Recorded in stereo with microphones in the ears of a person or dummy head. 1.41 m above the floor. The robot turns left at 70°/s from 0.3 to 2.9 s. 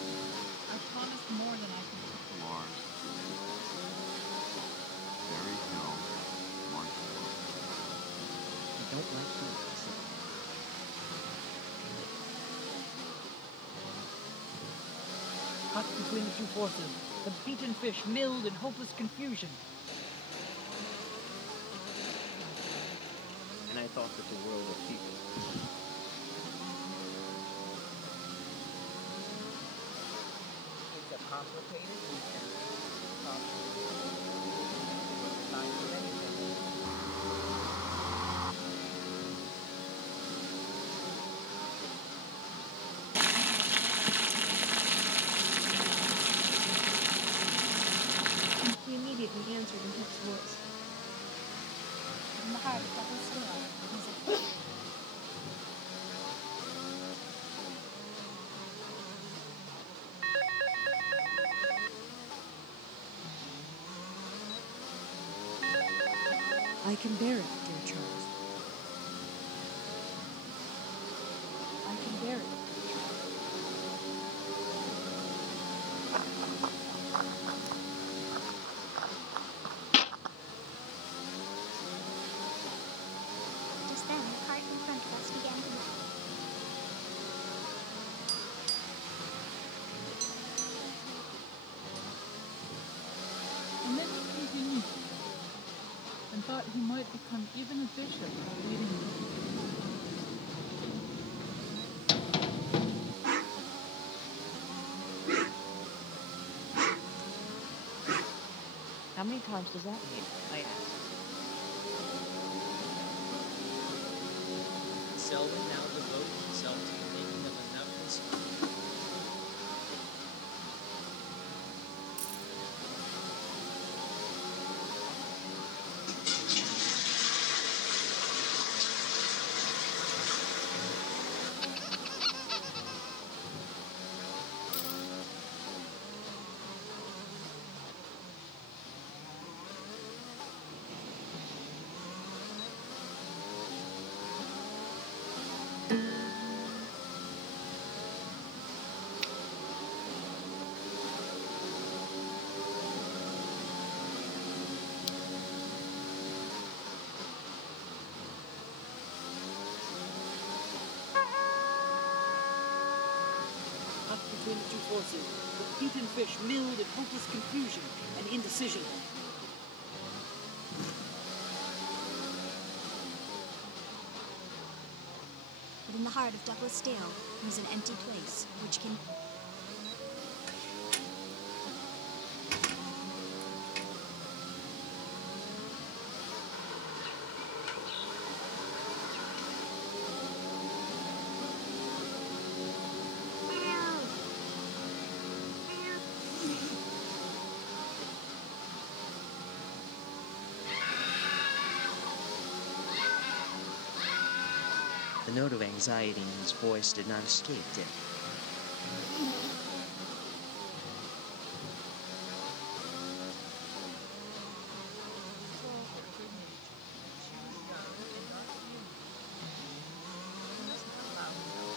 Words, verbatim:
I promised more than I can do. Mars. Berry Hill. March fourth. I don't like this. Caught between the two forces, the beaten fish milled in hopeless confusion. And I thought that the world of people. It's a complicated weekend. Time for anything. He immediately answered in his voice. I can bear it, dear Charles. I can bear it, dear Charles. Just then, the cart in front of us began to move. And then he continued, and thought he might become even a bishop by leading me. How many times does that mean? I asked. Selwyn now devoted himself to the making of enough inspiration. Between the two forces, the beaten fish milled in hopeless confusion and indecision. But in the heart of Douglas Dale was an empty place, which can... The note of anxiety in his voice did not escape Dick.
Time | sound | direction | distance
0.7 | a woman speaking | 65° right | ?
2.3 | a man speaking | 25° right (ahead or behind) | ?
8.8 | a man speaking | 55° right (ahead or behind) | ?
15.7 | a man speaking | 10° left (ahead or behind) | ?
19.9 | a gunshot | 30° left (ahead or behind) | ?
23.7 | a man speaking | 50° left (ahead or behind) | ?
25.3 | a thud | 40° left (ahead or behind) | ?
30.9 | a woman speaking | 20° left (ahead or behind) | ?
36.9 | a bird | 15° right (ahead or behind) | ?
43.1 | boiling | 10° right (ahead or behind) | ?
48.9 | a woman speaking | 35° right (ahead or behind) | ?
52.4 | a woman speaking | 10° right (ahead or behind) | ?
54.3 | a sneeze | 20° left (ahead or behind) | ?
60.2 | a phone ringing | 65° right (ahead or behind) | ?
66.8 | a woman speaking | 45° right (ahead or behind) | ?
71.8 | a woman speaking | 10° right (ahead or behind) | ?
76.1 | running footsteps | 40° right (ahead or behind) | ?
79.9 | a clap | 40° left (ahead or behind) | ?
83.9 | a woman speaking | 85° right | ?
88.3 | tapping | 85° right | ?
93.8 | a woman speaking | 20° left (ahead or behind) | ?
98.0 | a sliding door | 30° left (ahead or behind) | ?
103.2 | a whoosh | 55° right (ahead or behind) | ?
109.2 | a woman speaking | 10° left (ahead or behind) | ?
115.2 | a man speaking | 60° left (ahead or behind) | ?
118.3 | tapping | 85° left | ?
122.2 | a dropped coin | 45° right (ahead or behind) | ?
126.1 | a toilet flushing | 60° left (ahead or behind) | ?
131.6 | a squeak | 5° left (ahead or behind) | ?
134.7 | a dropped coin | 35° left (ahead or behind) | ?
140.7 | an explosion | 45° right (ahead or behind) | ?
145.9 | a piano | 55° right (ahead or behind) | ?
149.2 | a finger snap | 35° right (ahead or behind) | ?
155.1 | scissors | 30° left (ahead or behind) | ?
161.1 | a trumpet | 70° left (ahead or behind) | ?
164.1 | a man speaking | 40° right (ahead or behind) | ?
170.7 | an explosion | 80° left | ?
175.9 | a woman speaking | 85° right | ?
179.1 | a chime | 35° right (ahead or behind) | ?
180.5 | a door slam | 50° right (ahead or behind) | ?
186.5 | a bird | 90° left | ?
193.4 | a cat meowing | 50° right (ahead or behind) | ?
196.1 | a zipper | 40° left (ahead or behind) | ?
200.7 | a scream | 50° left (ahead or behind) | ?
205.3 | a man speaking | 70° left (ahead or behind) | ?
208.9 | a zipper | 20° left (ahead or behind) | ?
215.5 | a woman speaking | 65° right (ahead or behind) | ?